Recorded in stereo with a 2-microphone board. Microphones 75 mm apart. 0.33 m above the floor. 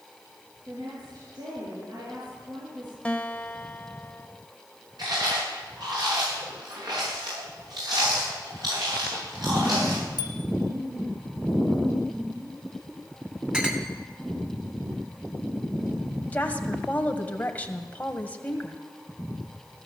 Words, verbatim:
The next day, I asked one of his Jasper followed the direction of Polly's finger.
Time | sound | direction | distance
0.7 | a woman speaking | 70° right (ahead or behind) | 7 m
3.0 | a guitar | 15° left (ahead or behind) | 0.7 m
5.0 | chewing | 65° right (ahead or behind) | 9.5 m
10.2 | a bicycle bell | 60° left (ahead or behind) | 2 m
13.5 | a clink | 10° right (ahead or behind) | 1.8 m
16.3 | a woman speaking | 20° left (ahead or behind) | 1.5 m